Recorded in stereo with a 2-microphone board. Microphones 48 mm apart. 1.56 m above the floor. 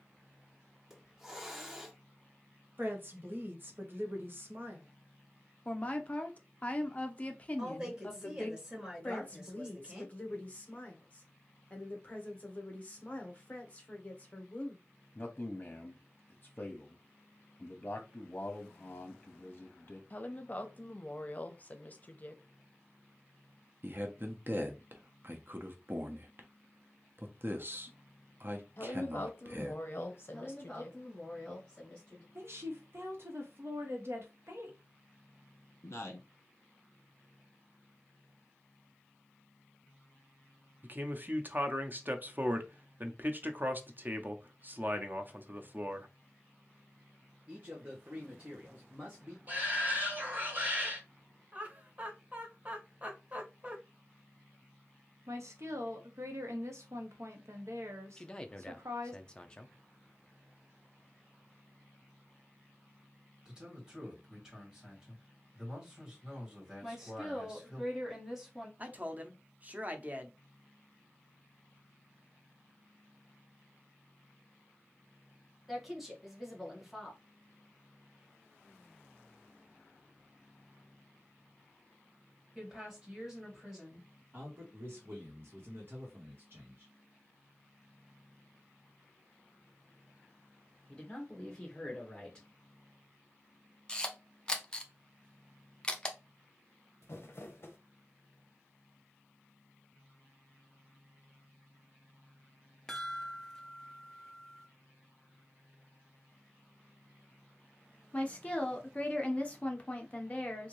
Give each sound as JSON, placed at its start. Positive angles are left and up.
{"t": 0.9, "sound": "a hiss", "side_deg": -5, "distance_m": 0.8}
{"t": 2.8, "sound": "a woman speaking", "side_deg": -45, "distance_m": 1.0}
{"t": 5.7, "sound": "a woman speaking", "side_deg": 30, "distance_m": 0.7}
{"t": 7.6, "sound": "a woman speaking", "side_deg": -15, "distance_m": 2.0}
{"t": 9.0, "sound": "a woman speaking", "side_deg": 30, "distance_m": 1.0}
{"t": 15.2, "sound": "a man speaking", "side_deg": 35, "distance_m": 0.6}
{"t": 20.1, "sound": "a woman speaking", "side_deg": 35, "distance_m": 0.6}
{"t": 23.8, "sound": "a man speaking", "side_deg": -45, "distance_m": 0.7}
{"t": 28.8, "sound": "a woman speaking", "side_deg": 45, "distance_m": 1.0}
{"t": 30.3, "sound": "a woman speaking", "side_deg": 20, "distance_m": 2.0}
{"t": 32.4, "sound": "a woman speaking", "side_deg": -55, "distance_m": 1.3}
{"t": 35.8, "sound": "a man speaking", "side_deg": 60, "distance_m": 1.0}
{"t": 40.8, "sound": "a man speaking", "side_deg": -40, "distance_m": 0.6}
{"t": 47.5, "sound": "a man speaking", "side_deg": -25, "distance_m": 1.0}
{"t": 49.5, "sound": "a shout", "side_deg": -35, "distance_m": 0.8}
{"t": 51.5, "sound": "laughter", "side_deg": -30, "distance_m": 1.1}
{"t": 55.3, "sound": "a woman speaking", "side_deg": -70, "distance_m": 0.9}
{"t": 58.2, "sound": "a man speaking", "side_deg": 20, "distance_m": 0.5}
{"t": 63.5, "sound": "a man speaking", "side_deg": -10, "distance_m": 2.5}
{"t": 66.8, "sound": "a woman speaking", "side_deg": -5, "distance_m": 1.9}
{"t": 68.8, "sound": "a man speaking", "side_deg": -35, "distance_m": 0.7}
{"t": 75.7, "sound": "a woman speaking", "side_deg": -5, "distance_m": 1.6}
{"t": 82.5, "sound": "a woman speaking", "side_deg": -5, "distance_m": 2.5}
{"t": 84.3, "sound": "a man speaking", "side_deg": -45, "distance_m": 1.4}
{"t": 90.9, "sound": "a man speaking", "side_deg": 20, "distance_m": 1.5}
{"t": 93.9, "sound": "a camera shutter", "side_deg": 20, "distance_m": 0.6}
{"t": 97.0, "sound": "crumpling", "side_deg": 55, "distance_m": 0.7}
{"t": 102.9, "sound": "a chime", "side_deg": 10, "distance_m": 0.6}
{"t": 108.1, "sound": "a woman speaking", "side_deg": 25, "distance_m": 0.8}